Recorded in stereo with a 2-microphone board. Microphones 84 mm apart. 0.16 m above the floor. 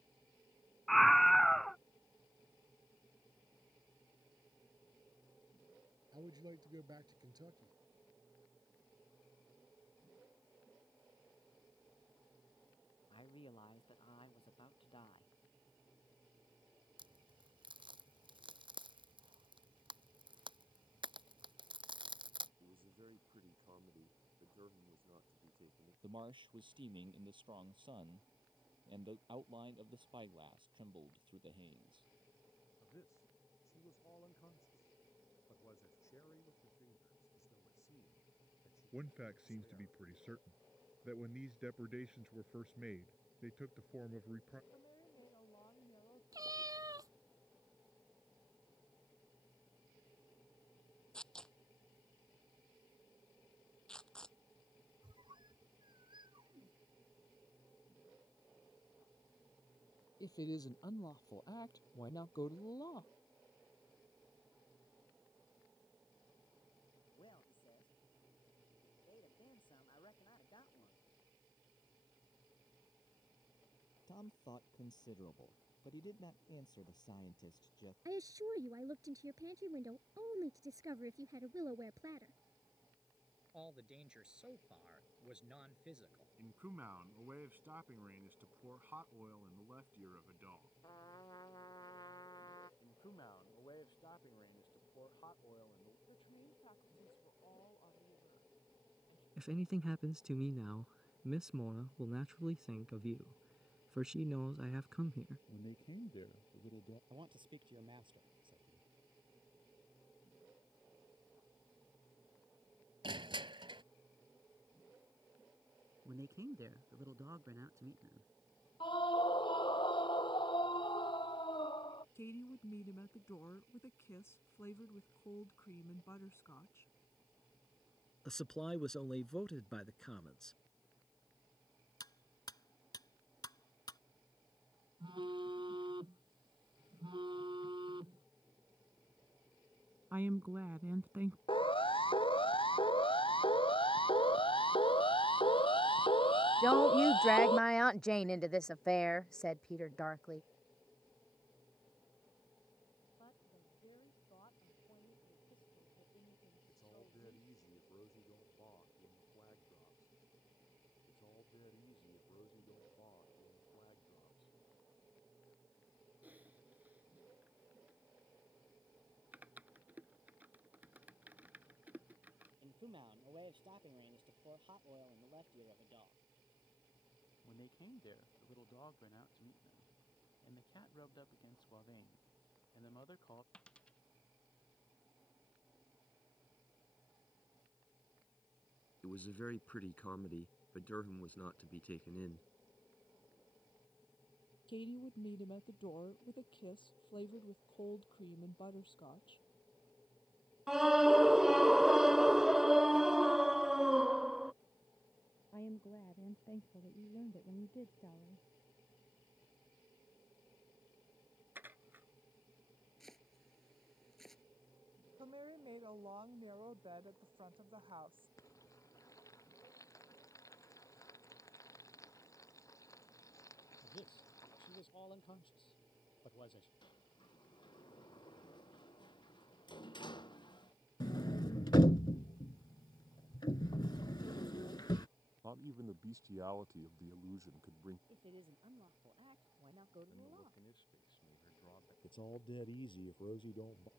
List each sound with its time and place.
0.9 s a scream: 5° left (ahead or behind)
6.1 s a man speaking: 50° right (ahead or behind)
13.1 s a man speaking: 80° left
17.0 s a crack: 70° right (ahead or behind)
22.6 s a man speaking: 80° right
26.0 s a man speaking: 70° right (ahead or behind)
32.8 s a man speaking: 35° left (ahead or behind)
38.9 s a man speaking: 10° right (ahead or behind)
44.7 s a woman speaking: 50° left (ahead or behind)
46.3 s a cat meowing: 40° right (ahead or behind)
51.1 s tearing paper: 10° left (ahead or behind)
55.0 s a squeak: 60° right (ahead or behind)
60.2 s a woman speaking: 45° left (ahead or behind)
67.1 s a man speaking: 65° left (ahead or behind)
74.1 s a man speaking: 55° left (ahead or behind)
78.0 s a woman speaking: 40° right (ahead or behind)
83.5 s a man speaking: 10° right (ahead or behind)
86.4 s a man speaking: 20° right (ahead or behind)
90.8 s a trumpet: 50° left (ahead or behind)
92.8 s a man speaking: 55° left (ahead or behind)
96.1 s a woman speaking: 85° left
99.4 s a man speaking: 5° right (ahead or behind)
105.5 s a man speaking: 60° left (ahead or behind)
107.1 s a man speaking: 70° right (ahead or behind)
113.0 s crushing: 70° right (ahead or behind)
116.0 s a man speaking: 35° right (ahead or behind)
118.8 s a scream: 65° left (ahead or behind)
122.2 s a woman speaking: 30° left (ahead or behind)
128.2 s a man speaking: 5° left (ahead or behind)
132.0 s cutlery clinking: 50° left (ahead or behind)
135.0 s a phone buzzing: 65° right (ahead or behind)
140.1 s a woman speaking: 25° right (ahead or behind)
141.5 s a siren: 80° left; by 147.6 s 70° left (ahead or behind)
146.6 s a woman speaking: 5° left (ahead or behind)
153.2 s a woman speaking: 70° left (ahead or behind)
156.7 s a man speaking: 40° left (ahead or behind)
161.1 s a man speaking: 70° left (ahead or behind)
166.2 s typing on a keyboard: 20° right (ahead or behind)
172.6 s a man speaking: 70° right (ahead or behind)
177.4 s a man speaking: 55° left (ahead or behind)
183.5 s a dropped coin: 15° left (ahead or behind)
189.0 s a man speaking: 15° left (ahead or behind)
194.7 s a woman speaking: 65° left (ahead or behind)
200.7 s a scream: 5° right (ahead or behind)
205.5 s a woman speaking: 25° left (ahead or behind)
211.6 s dishes clattering: 25° right (ahead or behind)
213.0 s chopping: 5° left (ahead or behind)
215.2 s a woman speaking: 75° right (ahead or behind)
218.4 s frying: 40° left (ahead or behind)
223.8 s a man speaking: 80° left
226.8 s a sliding door: 60° left (ahead or behind)
231.0 s a sliding door: 55° left (ahead or behind)
235.4 s a man speaking: 40° right (ahead or behind)
238.1 s a woman speaking: 85° right
240.1 s a man speaking: 55° left (ahead or behind)
242.0 s a man speaking: 70° left (ahead or behind)